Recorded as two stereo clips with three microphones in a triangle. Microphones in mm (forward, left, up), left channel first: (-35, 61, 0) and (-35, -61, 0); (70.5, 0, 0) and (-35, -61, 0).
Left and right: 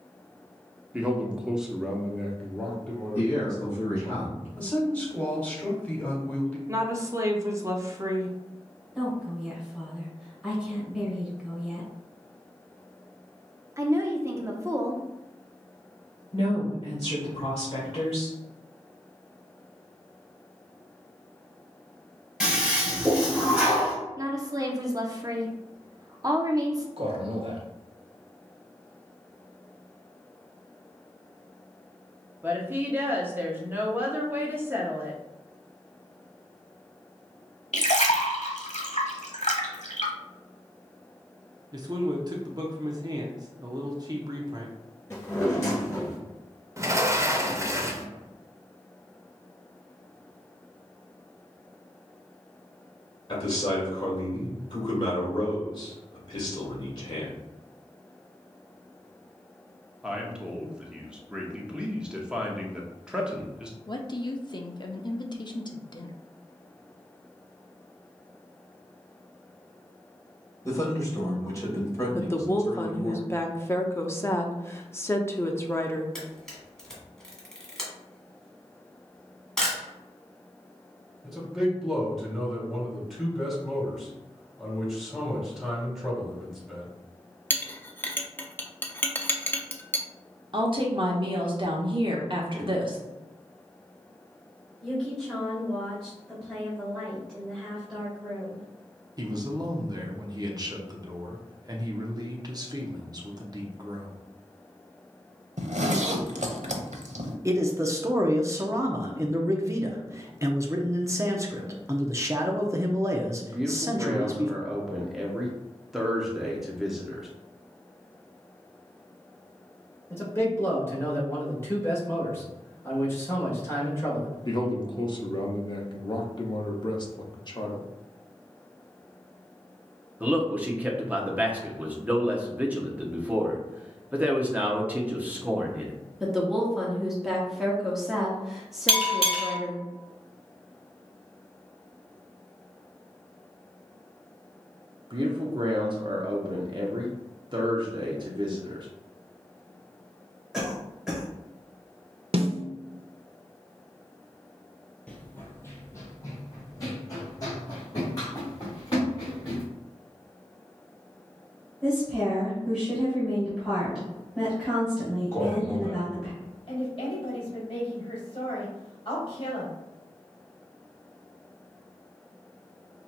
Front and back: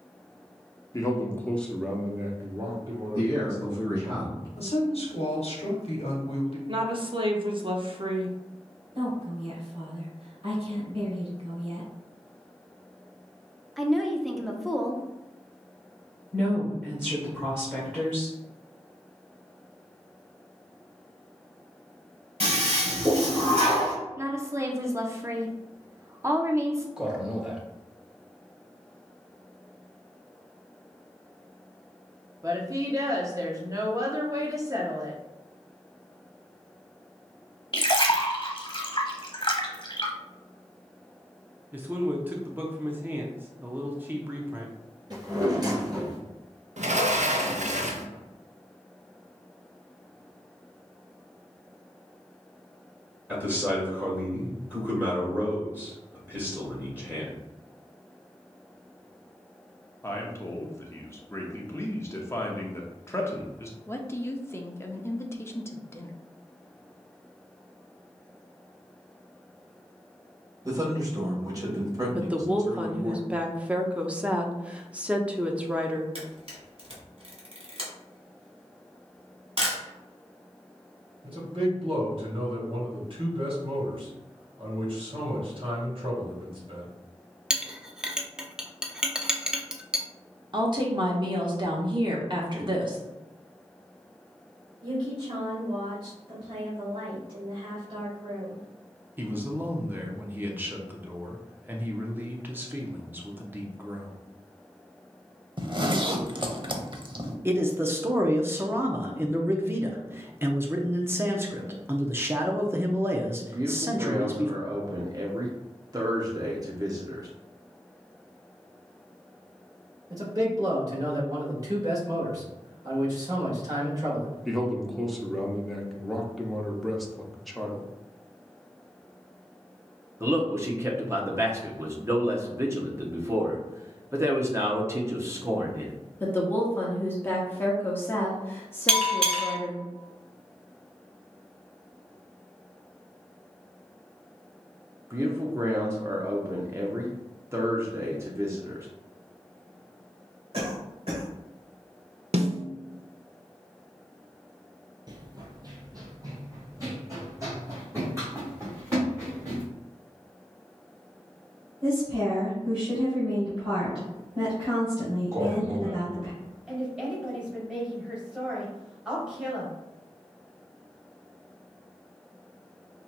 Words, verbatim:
He held them closer around the neck and rocked them on the air over his head. A sudden squall struck the unwieldy... Not a slave was left free. Don't go yet, Father. I can't bear you to go yet. I know you think I'm a fool. No, answered the prospectors. Not a slave was left free. All remains... But if he does, there's no other way to settle it. The Swinwood took the book from his hands, a little cheap reprint. At the sight of Carlene, Cucumatto rose, a pistol in each hand. I am told that he is greatly pleased at finding that Tretton is... What do you think of an invitation to dinner? The thunderstorm, which had been threatening... But the wolf on whose back Ferko sat, said to its rider... It's a big blow to know that one of the two best motors, on which so much time and trouble have been spent. I'll take my meals down here after this. Yuki-chan watched the play of the light in the half-dark room. He was alone there when he had shut the door, and he relieved his feelings with a deep groan. It is the story of Sarama in the Rig Veda, and was written in Sanskrit under the shadow of the Himalayas centuries before. Are open every Thursday to visitors. It's a big blow to know that one of the two best motors, on which so much time and trouble. He held them closer around the neck and rocked him on her breast like a child. The look which he kept upon the basket was no less vigilant than before, but there was now a tinge of scorn in it. But the wolf on whose back Ferko sat said to his rider, Beautiful grounds are open every Thursday to visitors. This pair, who should have remained apart, met constantly in and about the path. And if anybody's been making her sorry, I'll kill him.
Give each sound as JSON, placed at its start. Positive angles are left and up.
{"t": 0.9, "sound": "a man speaking", "azimuth_deg": -15, "distance_m": 0.9}
{"t": 3.1, "sound": "a man speaking", "azimuth_deg": 160, "distance_m": 2.5}
{"t": 4.6, "sound": "a man speaking", "azimuth_deg": 15, "distance_m": 1.4}
{"t": 6.7, "sound": "a woman speaking", "azimuth_deg": -145, "distance_m": 0.9}
{"t": 8.9, "sound": "a woman speaking", "azimuth_deg": -175, "distance_m": 2.5}
{"t": 13.8, "sound": "a woman speaking", "azimuth_deg": -60, "distance_m": 0.7}
{"t": 16.3, "sound": "a woman speaking", "azimuth_deg": 130, "distance_m": 2.0}
{"t": 22.4, "sound": "a toilet flushing", "azimuth_deg": -175, "distance_m": 2.0}
{"t": 24.2, "sound": "a woman speaking", "azimuth_deg": -110, "distance_m": 0.8}
{"t": 27.0, "sound": "a man speaking", "azimuth_deg": -70, "distance_m": 1.4}
{"t": 32.4, "sound": "a woman speaking", "azimuth_deg": -140, "distance_m": 1.0}
{"t": 37.7, "sound": "a splash", "azimuth_deg": 80, "distance_m": 1.1}
{"t": 41.7, "sound": "a man speaking", "azimuth_deg": -90, "distance_m": 0.7}
{"t": 45.1, "sound": "a drawer", "azimuth_deg": 155, "distance_m": 2.5}
{"t": 46.8, "sound": "a sliding door", "azimuth_deg": -155, "distance_m": 0.6}
{"t": 53.3, "sound": "a man speaking", "azimuth_deg": 135, "distance_m": 2.5}
{"t": 60.0, "sound": "a man speaking", "azimuth_deg": -15, "distance_m": 0.9}
{"t": 63.9, "sound": "a woman speaking", "azimuth_deg": 85, "distance_m": 0.7}
{"t": 70.7, "sound": "a man speaking", "azimuth_deg": 150, "distance_m": 2.0}
{"t": 72.2, "sound": "a woman speaking", "azimuth_deg": 140, "distance_m": 0.7}
{"t": 76.2, "sound": "a camera shutter", "azimuth_deg": 175, "distance_m": 1.8}
{"t": 81.2, "sound": "a man speaking", "azimuth_deg": 180, "distance_m": 2.5}
{"t": 87.5, "sound": "a clink", "azimuth_deg": 135, "distance_m": 0.6}
{"t": 90.5, "sound": "a woman speaking", "azimuth_deg": -115, "distance_m": 1.2}
{"t": 94.8, "sound": "a woman speaking", "azimuth_deg": 175, "distance_m": 2.5}
{"t": 99.2, "sound": "a man speaking", "azimuth_deg": -90, "distance_m": 0.9}
{"t": 105.6, "sound": "a zipper", "azimuth_deg": -100, "distance_m": 0.8}
{"t": 107.5, "sound": "a man speaking", "azimuth_deg": -110, "distance_m": 0.7}
{"t": 113.5, "sound": "a man speaking", "azimuth_deg": -175, "distance_m": 0.9}
{"t": 120.1, "sound": "a man speaking", "azimuth_deg": 155, "distance_m": 2.0}
{"t": 124.5, "sound": "a man speaking", "azimuth_deg": 120, "distance_m": 1.0}
{"t": 130.2, "sound": "a man speaking", "azimuth_deg": -145, "distance_m": 0.9}
{"t": 136.2, "sound": "a woman speaking", "azimuth_deg": -10, "distance_m": 1.2}
{"t": 138.9, "sound": "a bell", "azimuth_deg": 110, "distance_m": 1.6}
{"t": 145.1, "sound": "a man speaking", "azimuth_deg": -95, "distance_m": 0.8}
{"t": 150.5, "sound": "a cough", "azimuth_deg": -175, "distance_m": 2.0}
{"t": 152.3, "sound": "a snare drum", "azimuth_deg": -125, "distance_m": 0.8}
{"t": 155.1, "sound": "running footsteps", "azimuth_deg": 165, "distance_m": 0.8}
{"t": 161.8, "sound": "a woman speaking", "azimuth_deg": -175, "distance_m": 2.5}
{"t": 165.3, "sound": "a man speaking", "azimuth_deg": 150, "distance_m": 1.9}
{"t": 166.7, "sound": "a woman speaking", "azimuth_deg": 130, "distance_m": 2.5}